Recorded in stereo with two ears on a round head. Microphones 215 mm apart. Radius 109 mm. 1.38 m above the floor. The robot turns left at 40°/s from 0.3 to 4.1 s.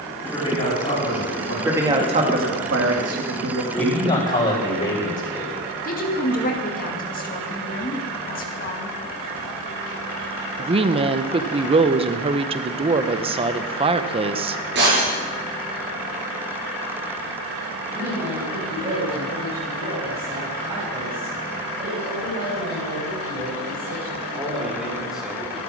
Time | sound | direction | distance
0.3 | a man speaking | 165° left | 7.5 m
1.6 | a man speaking | 5° right | 2 m
3.7 | a man speaking | 10° left (ahead or behind) | 4 m
5.8 | a woman speaking | 35° left (ahead or behind) | 2 m
10.6 | a woman speaking | 25° right (ahead or behind) | 0.7 m
14.8 | breaking glass | 45° right (ahead or behind) | 6.5 m
17.9 | a woman speaking | 25° right (ahead or behind) | 5.5 m
24.3 | a man speaking | centre (ahead or behind) | 3.5 m